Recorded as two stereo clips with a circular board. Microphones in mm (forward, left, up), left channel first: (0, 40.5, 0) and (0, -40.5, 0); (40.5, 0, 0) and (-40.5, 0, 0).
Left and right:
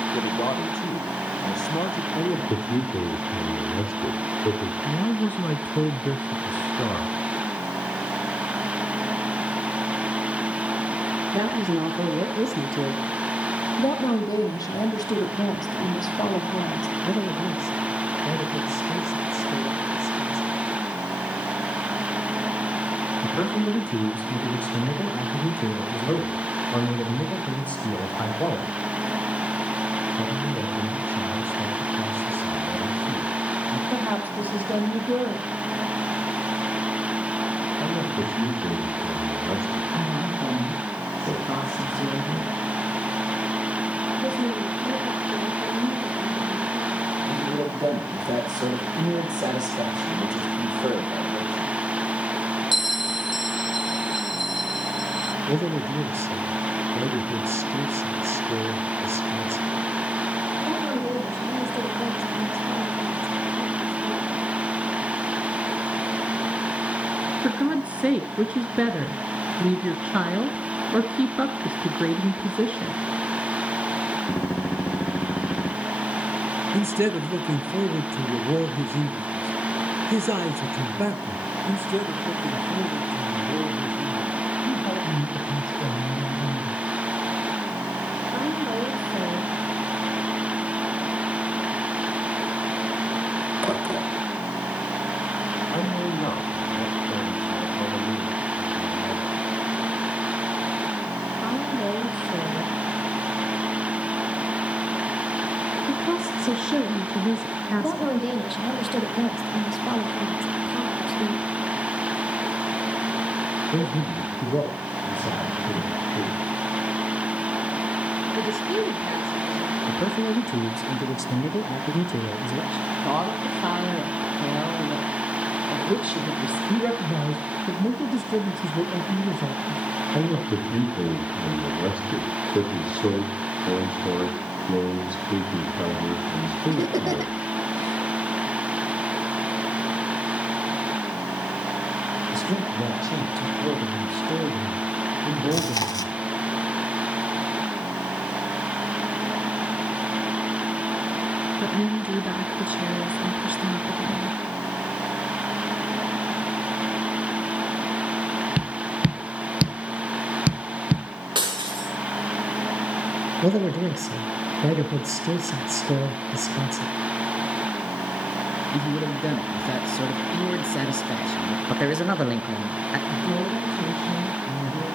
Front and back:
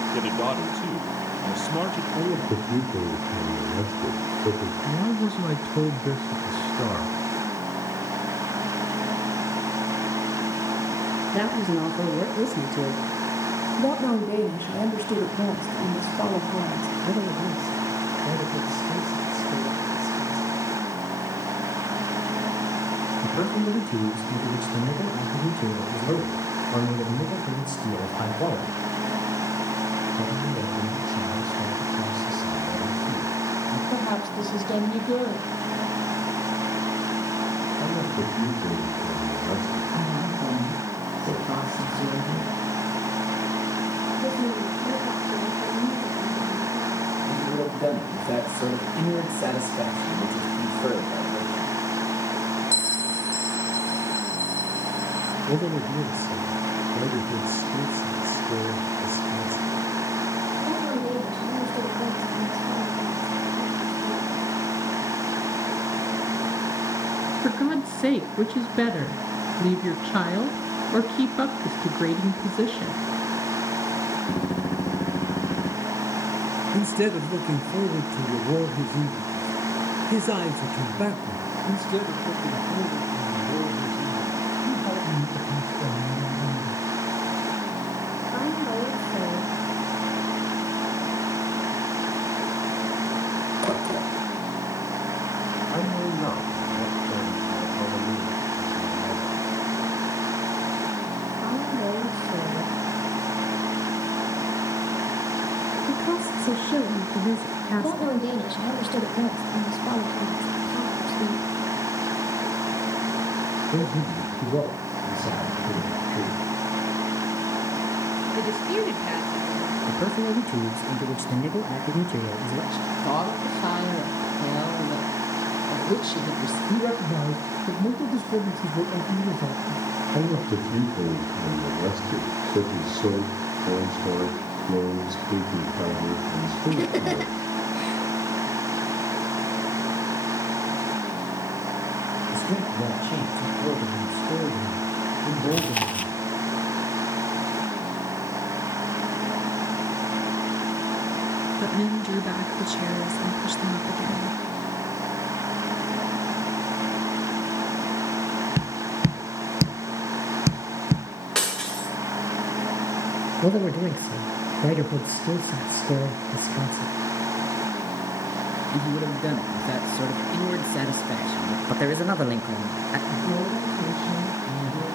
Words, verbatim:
get a daughter too. And smart to play with a few things can be arrested, such as why wasn't I told this at the start? That was an awful lot to listen to. Not knowing Danish, I understood at once and was follow Hans, little at least. Right up at the streets and straight up the streets. The perfume of the Jews heated its nickel after the material was loaded, are made of nickel-plated steel of high quality. Suddenly opened, the child started to cross the sidewalk on feet. Perhaps this is done you good. I left a few things for the arrested. I have them, said Boston Stewart. You would have done it with that sort of inward satisfaction which is conferred by virtue. What a dear son, neighborhood streets and square, Wisconsin. For God's sake, which is better, leave your child or keep up this degrading position? Instead of looking forward to reward his evils, his eyes are turned backward. Instead of looking forward to reward his evils, he helped me to transform my own. I know it, sir. I know not what friends are going to leave. I know it, sir. It costs a shilling to visit Castle. Not knowing Danish, I understood at once and was followed Hans at the top of the street. Indeed, he was, inside the tree. The disputed passage. The perforated tubes into which the nickel active material is lit. Thought of the fire of the pale lit, of which it was he recognized that mental disturbances were often the result. I left a few things when arrested, such as soap, cornstarch, clothes, baking powder, and spirit powder. The strength of that chain took hold of him, stirred him, emboldened him. But men drew back the chairs and pushed them up again. While they were doing so, Riderhood still sat still, Wisconsin. And he would have done it with that sort of inward satisfaction. But there is another Lincoln. At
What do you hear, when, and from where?
0.1 s a man speaking: 90° left, 2.5 m
2.1 s a man speaking: 135° left, 3 m
4.8 s a man speaking: 60° left, 1.1 m
11.3 s a woman speaking: 90° right, 1.8 m
13.8 s a woman speaking: 55° left, 4 m
17.0 s a man speaking: 160° left, 3 m
23.2 s a man speaking: 15° left, 5 m
30.2 s a man speaking: 155° right, 4.5 m
33.9 s a woman speaking: 25° right, 4.5 m
37.8 s a man speaking: 30° right, 8 m
39.9 s a woman speaking: 145° right, 8.5 m
44.2 s a woman speaking: 80° right, 5 m
47.3 s a man speaking: 65° right, 7.5 m
52.7 s a bell: 10° right, 1.1 m
55.5 s a man speaking: 130° right, 2 m
60.6 s a woman speaking: 145° right, 7 m
67.4 s a woman speaking: 60° right, 1.3 m
74.3 s a gunshot: 15° left, 3.5 m
76.7 s a man speaking: 130° right, 1.8 m
81.7 s a man speaking: 30° right, 3.5 m
84.7 s a man speaking: 55° left, 5 m
88.3 s a woman speaking: 70° right, 3.5 m
93.6 s a crack: 155° right, 8 m
95.7 s a man speaking: 55° left, 4 m
101.3 s a woman speaking: straight behind, 4 m
105.9 s a woman speaking: 25° right, 1.2 m
107.8 s a woman speaking: 5° right, 3.5 m
113.7 s a man speaking: 25° left, 6 m
118.3 s a woman speaking: 75° right, 1.6 m
119.9 s a man speaking: 55° left, 2 m
122.7 s a woman speaking: 20° right, 3.5 m
126.7 s a man speaking: 5° right, 2 m
130.1 s a man speaking: 165° right, 5 m
136.7 s laughter: 95° right, 1.8 m
142.3 s a man speaking: 60° right, 3 m
145.5 s chewing: 70° left, 1.3 m
151.6 s a woman speaking: 110° right, 1.2 m
158.6 s tapping: 155° right, 0.5 m
161.3 s breaking glass: 85° right, 7.5 m
163.4 s a man speaking: 65° right, 1.6 m
168.7 s a man speaking: 35° left, 1.2 m
171.7 s a man speaking: 150° right, 1.2 m
173.1 s a woman speaking: straight ahead, 4.5 m